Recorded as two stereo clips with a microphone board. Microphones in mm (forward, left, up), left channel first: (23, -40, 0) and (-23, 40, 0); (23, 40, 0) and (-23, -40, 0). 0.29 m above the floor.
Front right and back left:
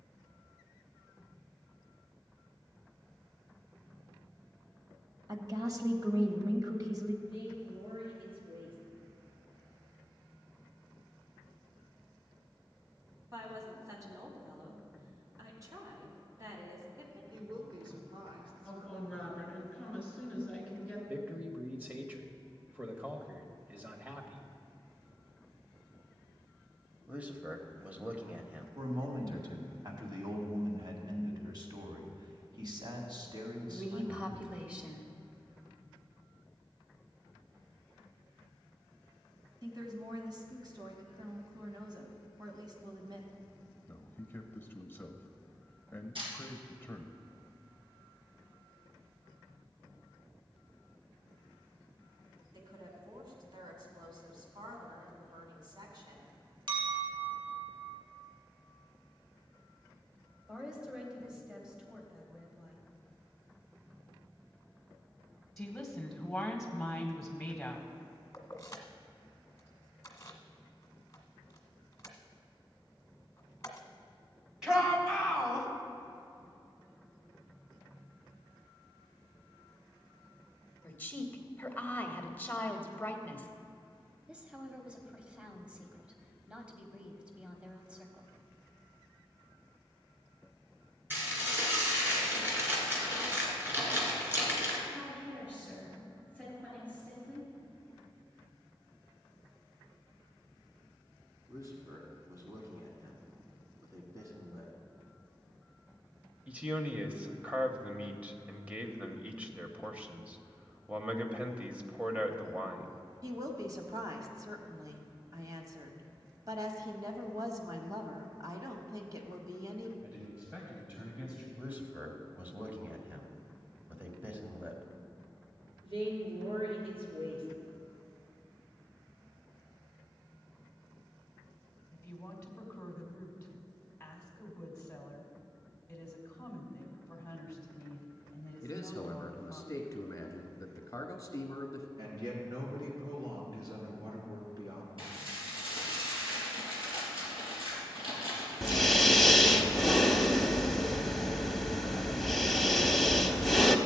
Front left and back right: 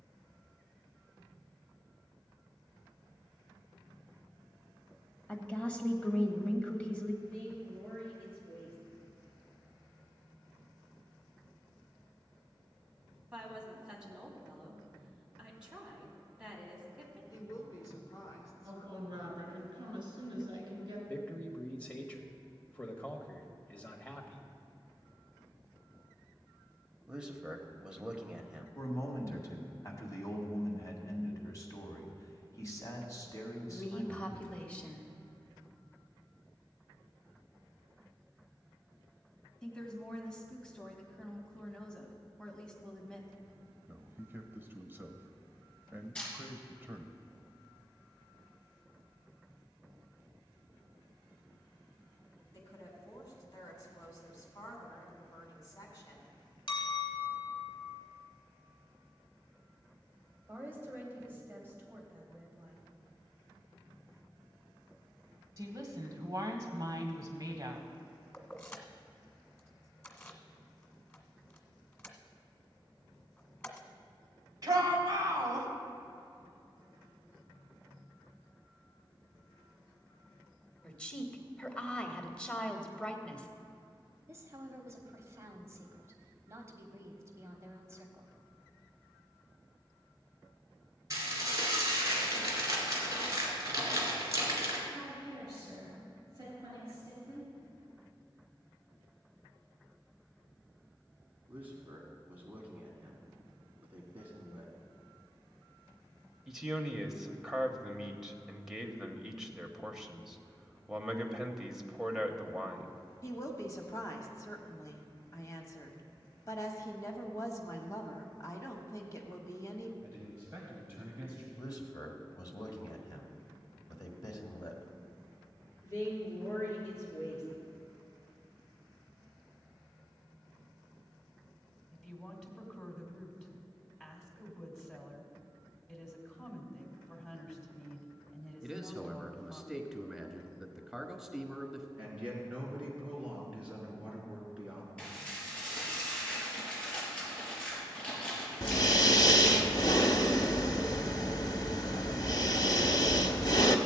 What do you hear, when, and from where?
5.3 s a woman speaking: 130° left, 1.2 m
7.2 s a woman speaking: 135° left, 4.5 m
13.3 s a woman speaking: 160° left, 2.5 m
17.3 s a woman speaking: 105° left, 2.5 m
18.6 s a woman speaking: 160° right, 3.5 m
21.1 s a man speaking: 105° left, 1.0 m
27.1 s a man speaking: 170° left, 1.0 m
28.8 s a man speaking: 105° left, 1.9 m
33.7 s a woman speaking: 100° left, 1.2 m
39.6 s a woman speaking: 140° left, 2 m
43.9 s a man speaking: 95° right, 0.9 m
46.1 s a camera shutter: 135° left, 3 m
52.5 s a woman speaking: 105° left, 2.5 m
56.7 s a clink: 95° left, 2 m
60.5 s a woman speaking: 165° right, 1.7 m
65.6 s a woman speaking: 145° right, 1.9 m
68.3 s keys jangling: 5° right, 1.3 m
74.6 s a shout: 155° right, 2 m
80.8 s a woman speaking: 10° right, 1.0 m
84.3 s a woman speaking: 165° right, 1.2 m
91.1 s dishes clattering: 170° right, 2.5 m
94.9 s a woman speaking: 165° right, 5 m
101.5 s a man speaking: 170° left, 2 m
106.5 s a man speaking: 165° left, 0.9 m
113.2 s a woman speaking: 95° left, 1.4 m
120.0 s a man speaking: 175° right, 1.7 m
121.6 s a man speaking: 60° left, 1.4 m
125.8 s a woman speaking: 120° left, 3.5 m
131.9 s a woman speaking: 15° right, 1.6 m
138.6 s a man speaking: 40° right, 1.1 m
142.0 s a man speaking: 160° left, 3 m
145.0 s dishes clattering: 140° left, 4 m
148.6 s breathing: 30° left, 0.9 m